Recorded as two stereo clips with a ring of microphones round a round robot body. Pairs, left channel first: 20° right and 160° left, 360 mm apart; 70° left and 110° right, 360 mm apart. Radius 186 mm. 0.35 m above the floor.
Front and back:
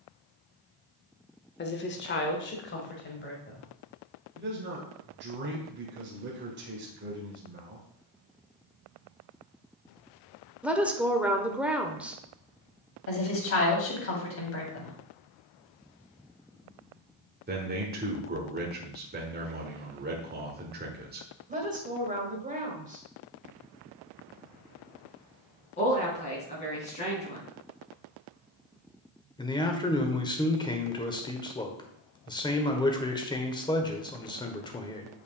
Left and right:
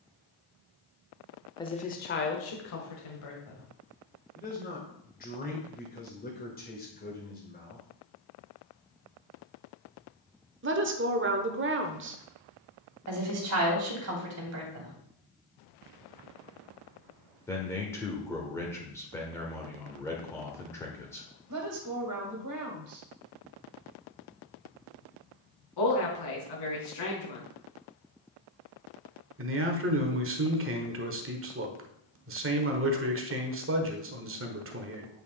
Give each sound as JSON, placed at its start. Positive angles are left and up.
{"t": 1.6, "sound": "a woman speaking", "azimuth_deg": 0, "distance_m": 0.9}
{"t": 4.3, "sound": "a man speaking", "azimuth_deg": 115, "distance_m": 1.6}
{"t": 10.6, "sound": "a woman speaking", "azimuth_deg": -120, "distance_m": 1.0}
{"t": 13.1, "sound": "a woman speaking", "azimuth_deg": -70, "distance_m": 2.5}
{"t": 17.5, "sound": "a man speaking", "azimuth_deg": 140, "distance_m": 1.2}
{"t": 21.5, "sound": "a woman speaking", "azimuth_deg": -140, "distance_m": 2.0}
{"t": 25.8, "sound": "a woman speaking", "azimuth_deg": 50, "distance_m": 3.5}
{"t": 29.4, "sound": "a man speaking", "azimuth_deg": -90, "distance_m": 1.3}